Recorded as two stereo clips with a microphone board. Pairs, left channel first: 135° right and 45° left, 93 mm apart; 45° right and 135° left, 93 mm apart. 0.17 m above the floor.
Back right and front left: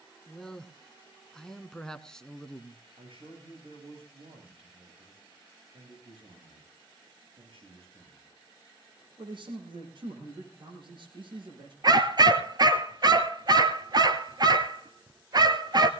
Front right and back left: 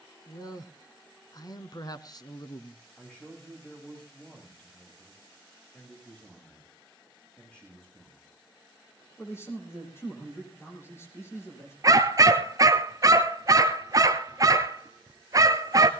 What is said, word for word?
Well, I am perhaps a little... I showed you there was one, and it was on her, and she was gone. Were they some of the two hundred thousand species of that...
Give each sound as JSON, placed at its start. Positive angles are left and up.
{"t": 0.3, "sound": "a man speaking", "azimuth_deg": -55, "distance_m": 1.3}
{"t": 3.0, "sound": "a man speaking", "azimuth_deg": 30, "distance_m": 9.5}
{"t": 9.2, "sound": "a man speaking", "azimuth_deg": 15, "distance_m": 7.5}
{"t": 11.8, "sound": "a dog barking", "azimuth_deg": 85, "distance_m": 1.2}